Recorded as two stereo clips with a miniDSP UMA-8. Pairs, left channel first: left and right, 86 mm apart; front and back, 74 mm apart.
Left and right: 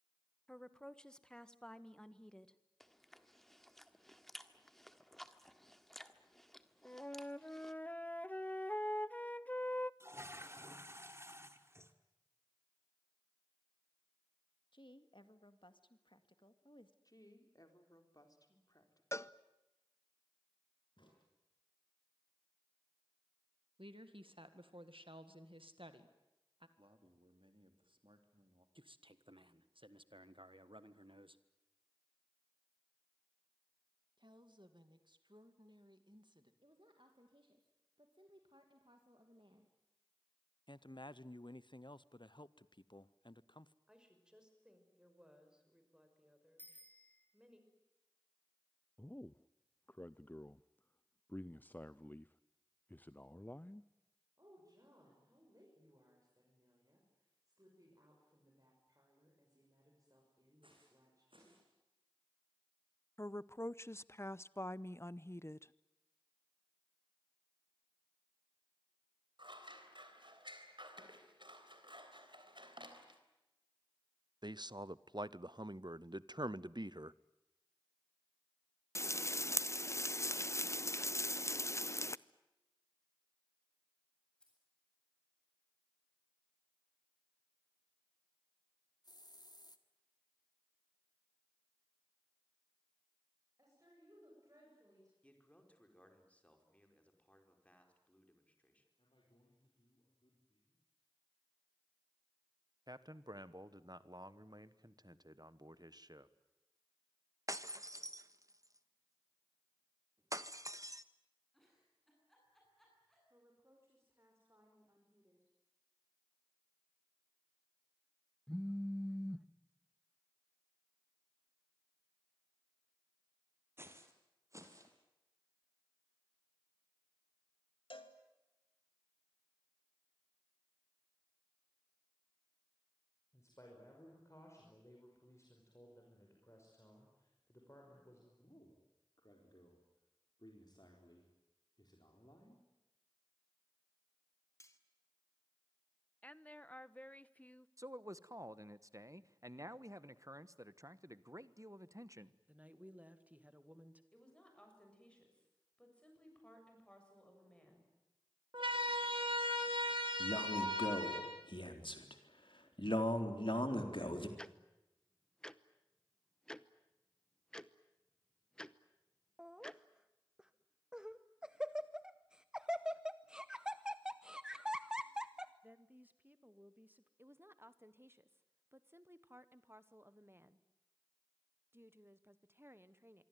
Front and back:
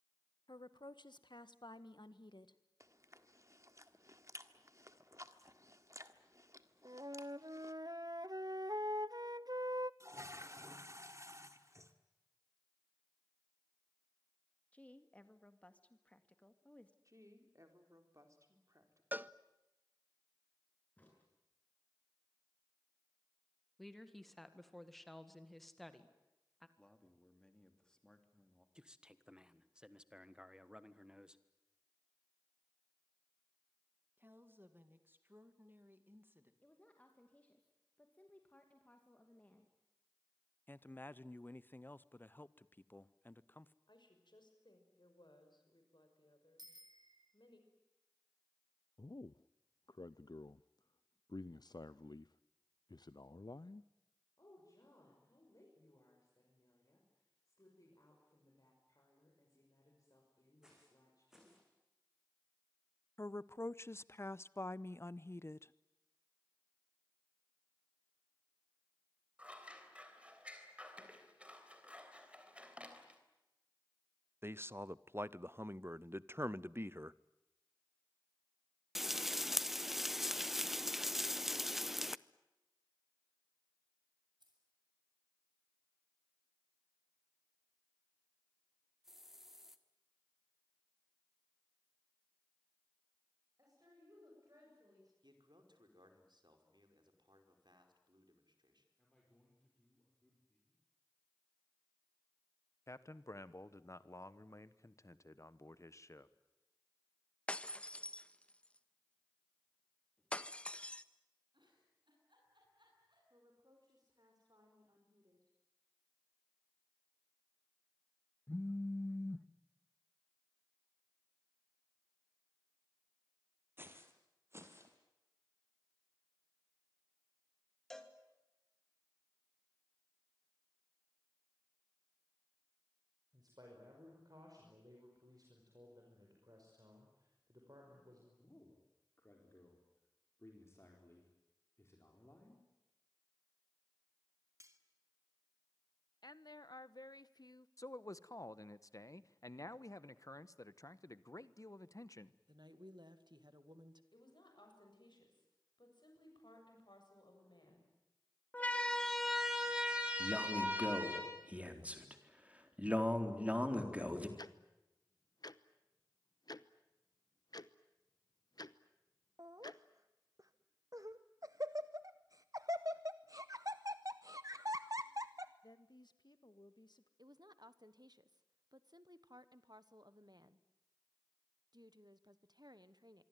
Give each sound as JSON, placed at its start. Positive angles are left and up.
{"t": 0.5, "sound": "a woman speaking", "azimuth_deg": 10, "distance_m": 1.6}
{"t": 2.8, "sound": "chewing", "azimuth_deg": 175, "distance_m": 1.5}
{"t": 6.8, "sound": "a flute", "azimuth_deg": 160, "distance_m": 0.6}
{"t": 10.0, "sound": "a toilet flushing", "azimuth_deg": -145, "distance_m": 1.8}
{"t": 14.7, "sound": "a woman speaking", "azimuth_deg": 70, "distance_m": 2.0}
{"t": 17.1, "sound": "a woman speaking", "azimuth_deg": 135, "distance_m": 4.0}
{"t": 19.1, "sound": "a cowbell", "azimuth_deg": 130, "distance_m": 0.7}
{"t": 21.0, "sound": "a crack", "azimuth_deg": 70, "distance_m": 7.0}
{"t": 23.8, "sound": "a woman speaking", "azimuth_deg": -90, "distance_m": 1.8}
{"t": 26.8, "sound": "a man speaking", "azimuth_deg": -80, "distance_m": 3.0}
{"t": 28.8, "sound": "a man speaking", "azimuth_deg": -100, "distance_m": 1.5}
{"t": 34.2, "sound": "a woman speaking", "azimuth_deg": -120, "distance_m": 2.5}
{"t": 36.6, "sound": "a woman speaking", "azimuth_deg": -70, "distance_m": 2.5}
{"t": 40.7, "sound": "a man speaking", "azimuth_deg": 65, "distance_m": 0.8}
{"t": 43.9, "sound": "a woman speaking", "azimuth_deg": -10, "distance_m": 6.0}
{"t": 46.6, "sound": "a bicycle bell", "azimuth_deg": 160, "distance_m": 3.5}
{"t": 49.0, "sound": "a man speaking", "azimuth_deg": 20, "distance_m": 0.5}
{"t": 54.4, "sound": "a woman speaking", "azimuth_deg": -40, "distance_m": 6.5}
{"t": 60.6, "sound": "footsteps", "azimuth_deg": -100, "distance_m": 7.0}
{"t": 63.2, "sound": "a woman speaking", "azimuth_deg": 45, "distance_m": 0.6}
{"t": 69.4, "sound": "scissors", "azimuth_deg": -105, "distance_m": 3.5}
{"t": 74.4, "sound": "a man speaking", "azimuth_deg": -120, "distance_m": 0.7}
{"t": 79.0, "sound": "frying", "azimuth_deg": 100, "distance_m": 0.6}
{"t": 84.4, "sound": "keys jangling", "azimuth_deg": 170, "distance_m": 7.5}
{"t": 89.0, "sound": "a hiss", "azimuth_deg": 95, "distance_m": 1.6}
{"t": 93.6, "sound": "a woman speaking", "azimuth_deg": -140, "distance_m": 9.5}
{"t": 95.2, "sound": "a man speaking", "azimuth_deg": 165, "distance_m": 5.0}
{"t": 99.0, "sound": "a man speaking", "azimuth_deg": 75, "distance_m": 6.5}
{"t": 102.9, "sound": "a man speaking", "azimuth_deg": -50, "distance_m": 1.2}
{"t": 107.5, "sound": "breaking glass", "azimuth_deg": -70, "distance_m": 1.0}
{"t": 111.5, "sound": "a giggle", "azimuth_deg": 175, "distance_m": 10.0}
{"t": 113.3, "sound": "a woman speaking", "azimuth_deg": -150, "distance_m": 5.0}
{"t": 118.5, "sound": "a phone buzzing", "azimuth_deg": 15, "distance_m": 0.9}
{"t": 123.8, "sound": "footsteps", "azimuth_deg": -140, "distance_m": 2.0}
{"t": 127.9, "sound": "a cowbell", "azimuth_deg": 85, "distance_m": 2.5}
{"t": 133.3, "sound": "a man speaking", "azimuth_deg": 145, "distance_m": 5.5}
{"t": 138.4, "sound": "a man speaking", "azimuth_deg": 55, "distance_m": 4.5}
{"t": 144.6, "sound": "cutlery clinking", "azimuth_deg": 140, "distance_m": 2.0}
{"t": 146.2, "sound": "a woman speaking", "azimuth_deg": 20, "distance_m": 1.0}
{"t": 147.8, "sound": "a man speaking", "azimuth_deg": -40, "distance_m": 1.1}
{"t": 152.5, "sound": "a woman speaking", "azimuth_deg": -160, "distance_m": 2.0}
{"t": 154.1, "sound": "a woman speaking", "azimuth_deg": 15, "distance_m": 7.5}
{"t": 158.5, "sound": "a siren", "azimuth_deg": -70, "distance_m": 2.0}
{"t": 160.2, "sound": "a man speaking", "azimuth_deg": 110, "distance_m": 4.0}
{"t": 164.4, "sound": "ticking", "azimuth_deg": 10, "distance_m": 0.9}
{"t": 169.4, "sound": "laughter", "azimuth_deg": -170, "distance_m": 0.7}
{"t": 175.6, "sound": "a woman speaking", "azimuth_deg": -20, "distance_m": 1.9}
{"t": 177.2, "sound": "a woman speaking", "azimuth_deg": -150, "distance_m": 1.3}